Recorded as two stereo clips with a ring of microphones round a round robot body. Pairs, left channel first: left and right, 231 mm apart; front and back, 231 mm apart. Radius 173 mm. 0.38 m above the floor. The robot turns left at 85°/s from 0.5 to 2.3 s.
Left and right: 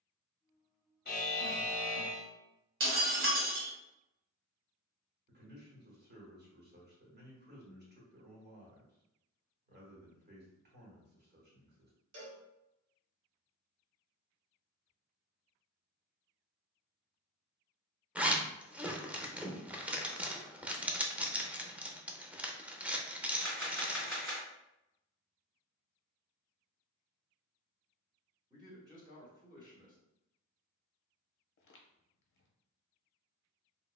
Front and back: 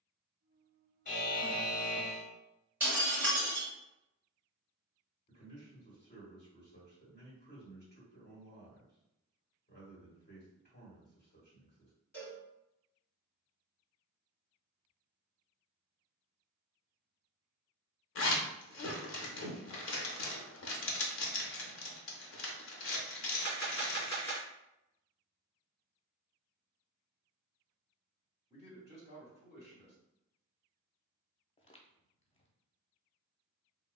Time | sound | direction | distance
1.1 | a buzzer | 45° left | 1.3 m
2.8 | breaking glass | 100° right | 0.9 m
5.3 | a man speaking | 60° right | 1.3 m
12.1 | a cowbell | 85° right | 1.3 m
18.1 | a zipper | 5° right | 0.5 m
23.4 | a camera shutter | 125° right | 1.5 m
28.5 | a man speaking | 130° right | 1.3 m
31.6 | footsteps | 65° left | 0.5 m